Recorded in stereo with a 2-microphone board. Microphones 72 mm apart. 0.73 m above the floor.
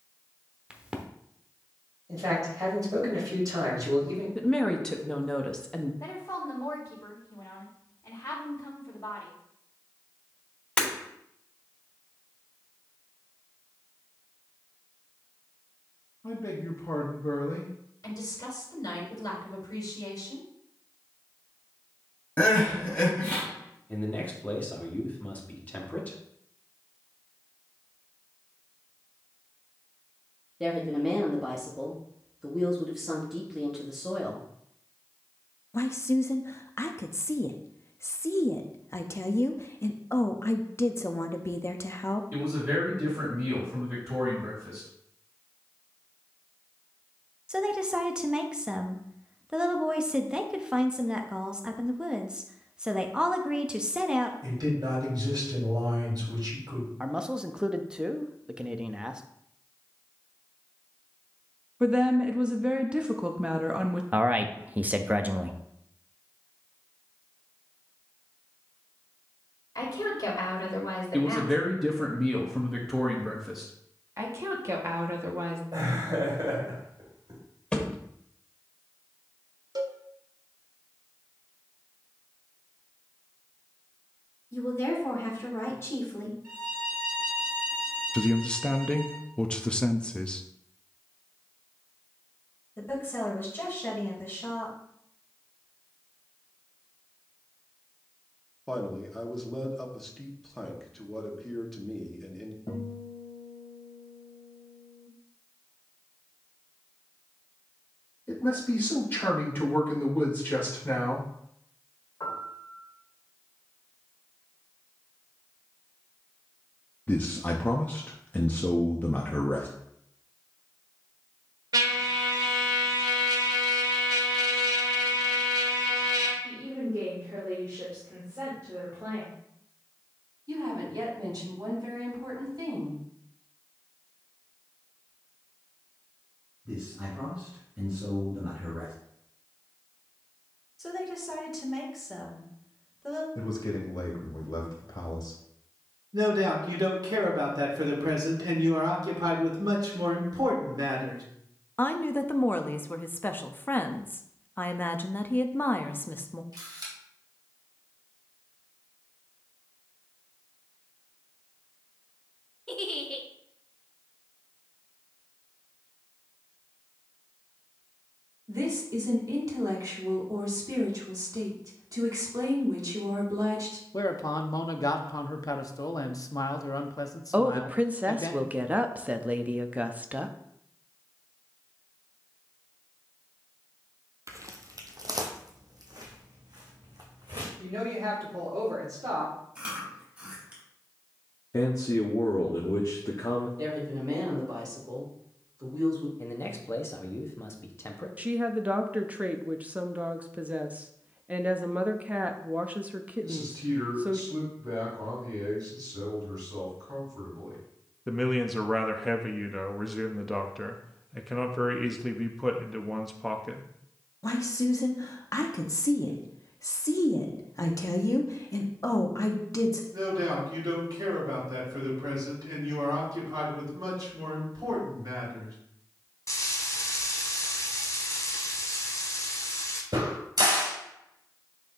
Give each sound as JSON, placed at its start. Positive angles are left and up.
{"t": 0.7, "sound": "a crack", "side_deg": -15, "distance_m": 0.9}
{"t": 2.1, "sound": "a man speaking", "side_deg": -60, "distance_m": 4.0}
{"t": 4.3, "sound": "a woman speaking", "side_deg": 10, "distance_m": 0.9}
{"t": 6.0, "sound": "a woman speaking", "side_deg": 45, "distance_m": 3.5}
{"t": 10.8, "sound": "breaking glass", "side_deg": 15, "distance_m": 3.5}
{"t": 16.2, "sound": "a man speaking", "side_deg": 45, "distance_m": 1.0}
{"t": 18.0, "sound": "a woman speaking", "side_deg": 65, "distance_m": 3.5}
{"t": 22.4, "sound": "crying", "side_deg": 25, "distance_m": 3.5}
{"t": 23.9, "sound": "a man speaking", "side_deg": 20, "distance_m": 1.5}
{"t": 30.6, "sound": "a woman speaking", "side_deg": -5, "distance_m": 1.1}
{"t": 35.7, "sound": "a woman speaking", "side_deg": 40, "distance_m": 0.7}
{"t": 42.3, "sound": "a man speaking", "side_deg": -40, "distance_m": 4.0}
{"t": 47.5, "sound": "a woman speaking", "side_deg": -15, "distance_m": 0.7}
{"t": 54.4, "sound": "a man speaking", "side_deg": -70, "distance_m": 4.0}
{"t": 57.0, "sound": "a man speaking", "side_deg": -10, "distance_m": 0.5}
{"t": 61.8, "sound": "a woman speaking", "side_deg": -15, "distance_m": 0.5}
{"t": 64.1, "sound": "a man speaking", "side_deg": -25, "distance_m": 0.6}
{"t": 69.8, "sound": "a woman speaking", "side_deg": 55, "distance_m": 3.0}
{"t": 71.1, "sound": "a man speaking", "side_deg": 0, "distance_m": 0.9}
{"t": 74.2, "sound": "a woman speaking", "side_deg": -45, "distance_m": 1.3}
{"t": 75.7, "sound": "laughter", "side_deg": -65, "distance_m": 2.5}
{"t": 77.7, "sound": "a thud", "side_deg": 15, "distance_m": 1.0}
{"t": 79.8, "sound": "a cowbell", "side_deg": -65, "distance_m": 0.8}
{"t": 84.5, "sound": "a woman speaking", "side_deg": 40, "distance_m": 2.5}
{"t": 86.4, "sound": "a violin", "side_deg": -50, "distance_m": 3.5}
{"t": 88.1, "sound": "a man speaking", "side_deg": 15, "distance_m": 0.6}
{"t": 92.8, "sound": "a woman speaking", "side_deg": 30, "distance_m": 3.0}
{"t": 98.7, "sound": "a man speaking", "side_deg": 5, "distance_m": 1.3}
{"t": 102.7, "sound": "a guitar", "side_deg": 75, "distance_m": 2.5}
{"t": 108.3, "sound": "a man speaking", "side_deg": 30, "distance_m": 2.5}
{"t": 112.2, "sound": "a piano", "side_deg": 70, "distance_m": 1.7}
{"t": 117.1, "sound": "a man speaking", "side_deg": 25, "distance_m": 0.7}
{"t": 121.7, "sound": "a trumpet", "side_deg": -65, "distance_m": 1.3}
{"t": 126.4, "sound": "a woman speaking", "side_deg": -45, "distance_m": 2.5}
{"t": 130.5, "sound": "a woman speaking", "side_deg": -70, "distance_m": 4.0}
{"t": 136.7, "sound": "a man speaking", "side_deg": -20, "distance_m": 3.5}
{"t": 140.8, "sound": "a woman speaking", "side_deg": 0, "distance_m": 2.5}
{"t": 143.3, "sound": "a man speaking", "side_deg": 75, "distance_m": 2.5}
{"t": 146.1, "sound": "a man speaking", "side_deg": -75, "distance_m": 1.9}
{"t": 151.8, "sound": "a woman speaking", "side_deg": 30, "distance_m": 0.6}
{"t": 156.5, "sound": "a camera shutter", "side_deg": -70, "distance_m": 3.5}
{"t": 162.7, "sound": "a giggle", "side_deg": 10, "distance_m": 1.0}
{"t": 168.5, "sound": "a woman speaking", "side_deg": -55, "distance_m": 1.9}
{"t": 173.9, "sound": "a man speaking", "side_deg": 55, "distance_m": 0.7}
{"t": 177.3, "sound": "a woman speaking", "side_deg": -20, "distance_m": 0.6}
{"t": 184.3, "sound": "footsteps", "side_deg": -45, "distance_m": 1.0}
{"t": 187.6, "sound": "a woman speaking", "side_deg": -60, "distance_m": 4.0}
{"t": 189.6, "sound": "chewing", "side_deg": -25, "distance_m": 3.5}
{"t": 191.5, "sound": "a man speaking", "side_deg": 55, "distance_m": 0.9}
{"t": 193.6, "sound": "a woman speaking", "side_deg": -60, "distance_m": 3.0}
{"t": 196.2, "sound": "a man speaking", "side_deg": 35, "distance_m": 1.0}
{"t": 198.2, "sound": "a woman speaking", "side_deg": -20, "distance_m": 0.5}
{"t": 203.2, "sound": "a man speaking", "side_deg": -75, "distance_m": 3.5}
{"t": 208.1, "sound": "a man speaking", "side_deg": 0, "distance_m": 0.6}
{"t": 214.2, "sound": "a woman speaking", "side_deg": 50, "distance_m": 1.1}
{"t": 219.9, "sound": "a man speaking", "side_deg": -65, "distance_m": 4.0}
{"t": 226.3, "sound": "frying", "side_deg": 50, "distance_m": 1.5}
{"t": 229.9, "sound": "a crack", "side_deg": -75, "distance_m": 2.5}